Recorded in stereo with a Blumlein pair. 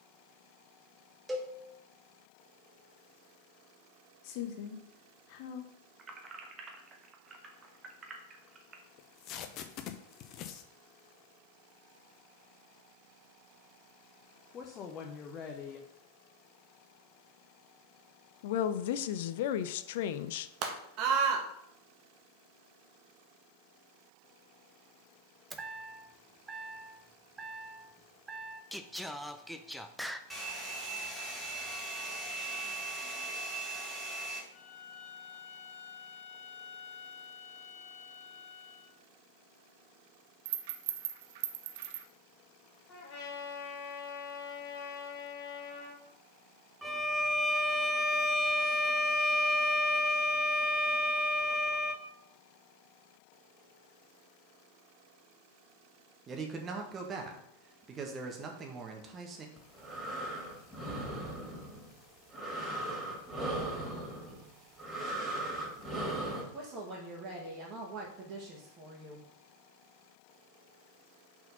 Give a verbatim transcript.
Susan, how... Whistle when you're ready. Well, this is very strange. Ah! Good job, good job. Yet he could not go back, because there is nothing more enticing. Whistle when you're ready, and I'll wipe the dishes for you.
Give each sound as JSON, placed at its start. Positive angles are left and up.
{"t": 1.3, "sound": "a cowbell", "azimuth_deg": -10, "distance_m": 1.3}
{"t": 4.2, "sound": "a woman speaking", "azimuth_deg": 45, "distance_m": 1.2}
{"t": 6.0, "sound": "keys jangling", "azimuth_deg": -25, "distance_m": 1.2}
{"t": 9.0, "sound": "tape being pulled", "azimuth_deg": 35, "distance_m": 0.7}
{"t": 14.5, "sound": "a woman speaking", "azimuth_deg": 30, "distance_m": 0.9}
{"t": 18.4, "sound": "a woman speaking", "azimuth_deg": 55, "distance_m": 0.5}
{"t": 20.6, "sound": "a scream", "azimuth_deg": -40, "distance_m": 1.6}
{"t": 25.5, "sound": "a chime", "azimuth_deg": -15, "distance_m": 0.7}
{"t": 28.7, "sound": "singing", "azimuth_deg": 0, "distance_m": 0.5}
{"t": 30.3, "sound": "a hair dryer", "azimuth_deg": 0, "distance_m": 3.0}
{"t": 34.5, "sound": "a violin", "azimuth_deg": 50, "distance_m": 2.0}
{"t": 40.5, "sound": "a rattle", "azimuth_deg": -50, "distance_m": 0.5}
{"t": 42.9, "sound": "a trumpet", "azimuth_deg": 40, "distance_m": 2.5}
{"t": 46.8, "sound": "a violin", "azimuth_deg": -10, "distance_m": 0.9}
{"t": 56.3, "sound": "a man speaking", "azimuth_deg": -25, "distance_m": 1.5}
{"t": 59.6, "sound": "breathing", "azimuth_deg": -10, "distance_m": 2.5}
{"t": 66.5, "sound": "a woman speaking", "azimuth_deg": -35, "distance_m": 1.8}